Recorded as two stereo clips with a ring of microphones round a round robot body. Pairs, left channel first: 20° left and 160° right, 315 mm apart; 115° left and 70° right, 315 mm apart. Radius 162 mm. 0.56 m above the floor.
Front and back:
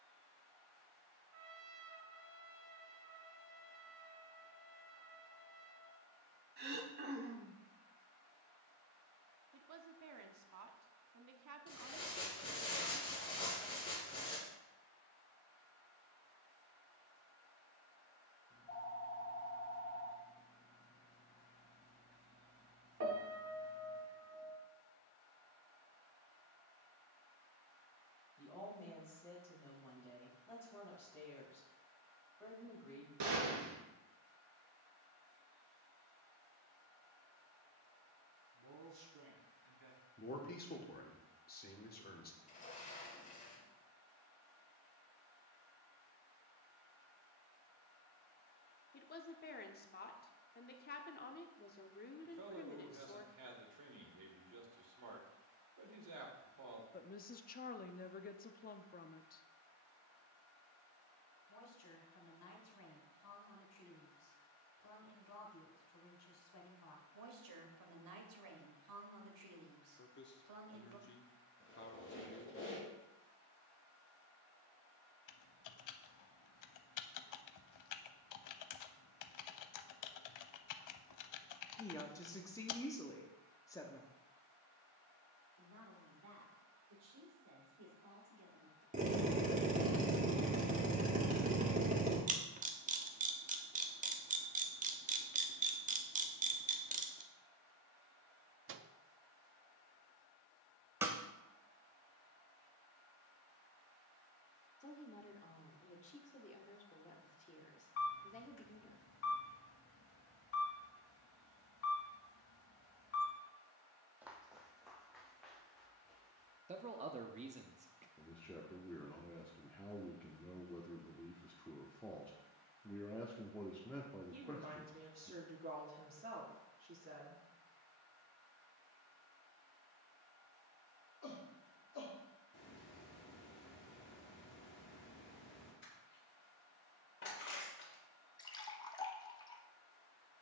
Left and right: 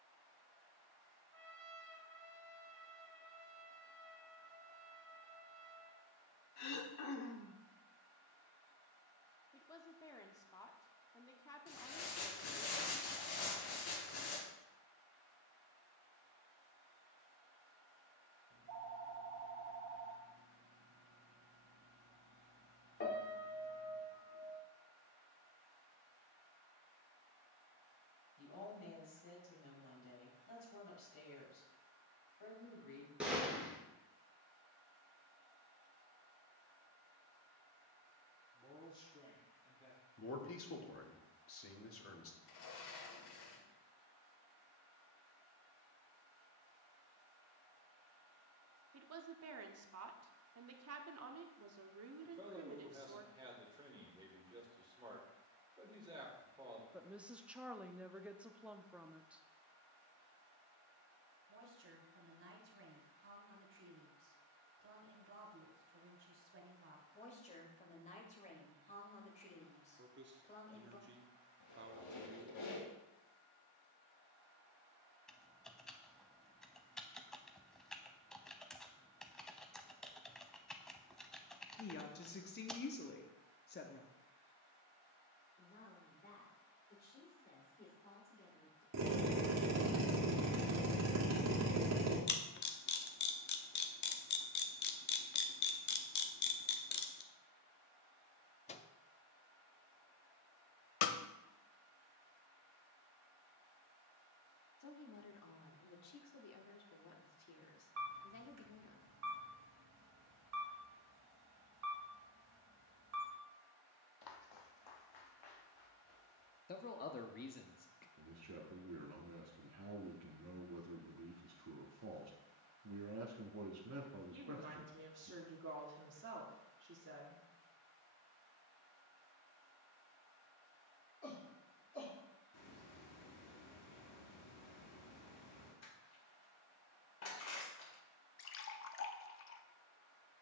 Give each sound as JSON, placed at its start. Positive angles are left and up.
{"t": 1.3, "sound": "a trumpet", "azimuth_deg": -135, "distance_m": 3.0}
{"t": 6.6, "sound": "throat clearing", "azimuth_deg": 145, "distance_m": 1.1}
{"t": 9.5, "sound": "a woman speaking", "azimuth_deg": -170, "distance_m": 1.0}
{"t": 11.7, "sound": "tearing paper", "azimuth_deg": 100, "distance_m": 3.5}
{"t": 18.5, "sound": "a phone ringing", "azimuth_deg": -40, "distance_m": 1.7}
{"t": 23.0, "sound": "a piano", "azimuth_deg": 165, "distance_m": 1.8}
{"t": 28.4, "sound": "a woman speaking", "azimuth_deg": 105, "distance_m": 4.0}
{"t": 33.2, "sound": "a gunshot", "azimuth_deg": -155, "distance_m": 3.0}
{"t": 38.5, "sound": "a man speaking", "azimuth_deg": -170, "distance_m": 4.0}
{"t": 40.2, "sound": "a man speaking", "azimuth_deg": 75, "distance_m": 1.8}
{"t": 42.4, "sound": "a sliding door", "azimuth_deg": 90, "distance_m": 1.6}
{"t": 48.9, "sound": "a woman speaking", "azimuth_deg": -35, "distance_m": 1.1}
{"t": 52.2, "sound": "a man speaking", "azimuth_deg": -145, "distance_m": 2.5}
{"t": 56.9, "sound": "a woman speaking", "azimuth_deg": 15, "distance_m": 0.6}
{"t": 61.5, "sound": "a woman speaking", "azimuth_deg": -15, "distance_m": 2.0}
{"t": 67.1, "sound": "a woman speaking", "azimuth_deg": 180, "distance_m": 2.0}
{"t": 70.0, "sound": "a man speaking", "azimuth_deg": -20, "distance_m": 1.1}
{"t": 71.6, "sound": "a squeak", "azimuth_deg": 90, "distance_m": 5.0}
{"t": 75.3, "sound": "typing on a keyboard", "azimuth_deg": 25, "distance_m": 0.5}
{"t": 81.8, "sound": "a woman speaking", "azimuth_deg": 95, "distance_m": 0.9}
{"t": 85.6, "sound": "a woman speaking", "azimuth_deg": 170, "distance_m": 2.5}
{"t": 88.9, "sound": "a drill", "azimuth_deg": -95, "distance_m": 2.0}
{"t": 92.3, "sound": "a camera shutter", "azimuth_deg": 150, "distance_m": 1.0}
{"t": 98.7, "sound": "a microwave", "azimuth_deg": 175, "distance_m": 0.5}
{"t": 101.0, "sound": "a snare drum", "azimuth_deg": 120, "distance_m": 0.8}
{"t": 104.8, "sound": "a woman speaking", "azimuth_deg": 85, "distance_m": 1.5}
{"t": 108.0, "sound": "a camera shutter", "azimuth_deg": -25, "distance_m": 1.4}
{"t": 114.2, "sound": "footsteps", "azimuth_deg": 120, "distance_m": 0.9}
{"t": 116.7, "sound": "a man speaking", "azimuth_deg": 150, "distance_m": 0.7}
{"t": 118.2, "sound": "a man speaking", "azimuth_deg": -60, "distance_m": 1.1}
{"t": 124.3, "sound": "a woman speaking", "azimuth_deg": -105, "distance_m": 1.5}
{"t": 131.2, "sound": "a shout", "azimuth_deg": 55, "distance_m": 2.0}
{"t": 132.5, "sound": "a hiss", "azimuth_deg": 80, "distance_m": 3.5}
{"t": 135.8, "sound": "crushing", "azimuth_deg": 75, "distance_m": 2.5}
{"t": 138.4, "sound": "a splash", "azimuth_deg": 95, "distance_m": 0.8}